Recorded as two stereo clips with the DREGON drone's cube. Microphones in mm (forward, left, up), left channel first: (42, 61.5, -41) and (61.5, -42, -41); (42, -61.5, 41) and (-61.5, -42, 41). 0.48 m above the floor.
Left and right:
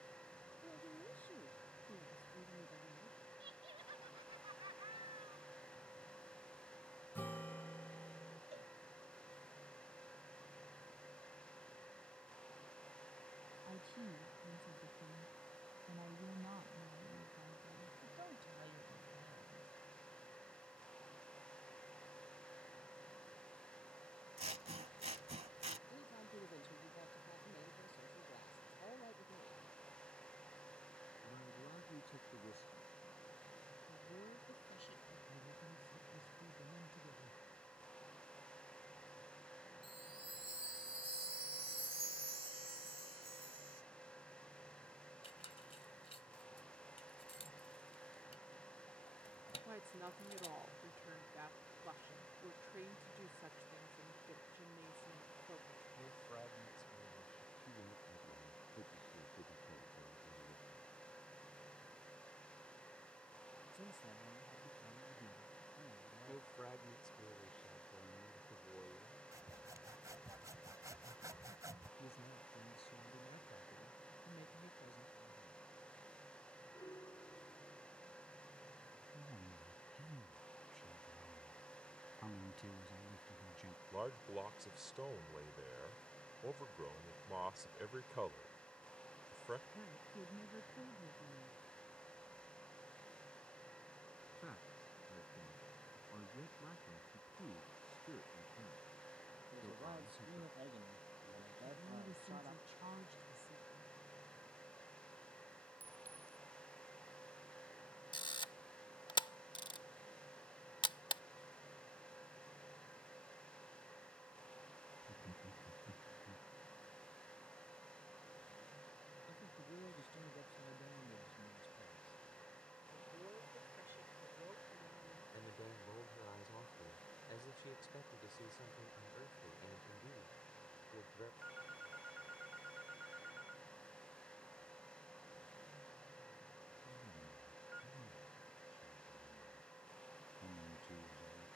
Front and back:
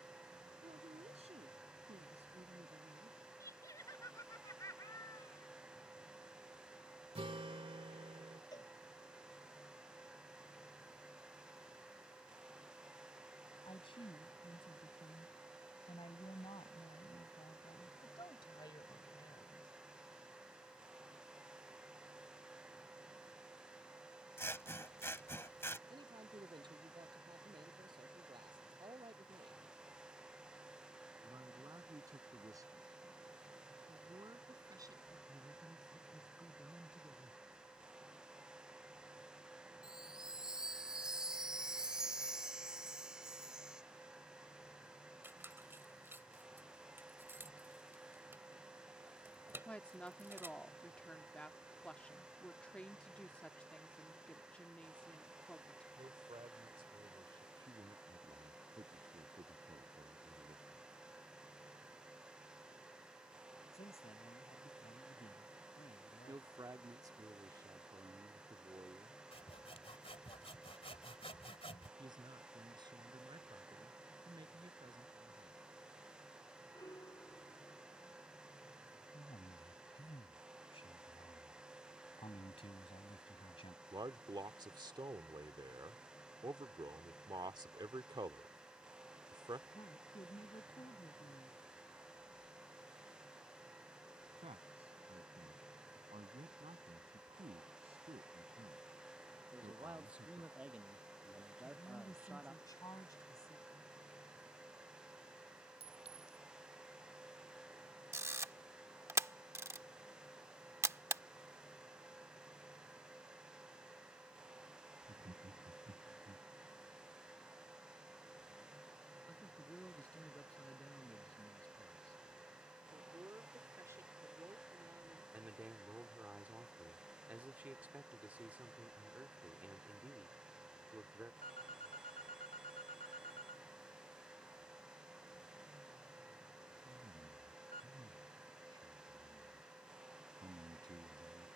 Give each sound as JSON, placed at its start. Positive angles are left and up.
{"t": 0.6, "sound": "a woman speaking", "azimuth_deg": 175}
{"t": 3.4, "sound": "laughter", "azimuth_deg": -65}
{"t": 7.2, "sound": "a guitar", "azimuth_deg": 170}
{"t": 8.5, "sound": "a cowbell", "azimuth_deg": -60}
{"t": 13.7, "sound": "a woman speaking", "azimuth_deg": -40}
{"t": 18.0, "sound": "a woman speaking", "azimuth_deg": -50}
{"t": 24.4, "sound": "scissors", "azimuth_deg": -80}
{"t": 25.9, "sound": "a man speaking", "azimuth_deg": 125}
{"t": 31.2, "sound": "a man speaking", "azimuth_deg": 115}
{"t": 33.9, "sound": "a woman speaking", "azimuth_deg": 115}
{"t": 35.3, "sound": "a woman speaking", "azimuth_deg": -110}
{"t": 39.8, "sound": "a chime", "azimuth_deg": -110}
{"t": 45.2, "sound": "a squeak", "azimuth_deg": 100}
{"t": 49.6, "sound": "a woman speaking", "azimuth_deg": -75}
{"t": 56.0, "sound": "a man speaking", "azimuth_deg": 180}
{"t": 57.6, "sound": "a man speaking", "azimuth_deg": 125}
{"t": 63.7, "sound": "a man speaking", "azimuth_deg": 5}
{"t": 66.3, "sound": "a man speaking", "azimuth_deg": 175}
{"t": 69.3, "sound": "sawing", "azimuth_deg": -25}
{"t": 72.0, "sound": "a man speaking", "azimuth_deg": 125}
{"t": 76.7, "sound": "a piano", "azimuth_deg": 45}
{"t": 79.1, "sound": "a man speaking", "azimuth_deg": 15}
{"t": 83.9, "sound": "a man speaking", "azimuth_deg": -165}
{"t": 89.7, "sound": "a woman speaking", "azimuth_deg": 20}
{"t": 94.4, "sound": "a man speaking", "azimuth_deg": -175}
{"t": 99.5, "sound": "a man speaking", "azimuth_deg": -110}
{"t": 101.6, "sound": "a woman speaking", "azimuth_deg": -65}
{"t": 105.8, "sound": "a clink", "azimuth_deg": 170}
{"t": 108.1, "sound": "a camera shutter", "azimuth_deg": 115}
{"t": 115.0, "sound": "laughter", "azimuth_deg": 150}
{"t": 119.3, "sound": "a man speaking", "azimuth_deg": 65}
{"t": 122.9, "sound": "a woman speaking", "azimuth_deg": -140}
{"t": 125.3, "sound": "a man speaking", "azimuth_deg": 100}
{"t": 131.4, "sound": "a phone ringing", "azimuth_deg": 0}
{"t": 136.8, "sound": "a man speaking", "azimuth_deg": 125}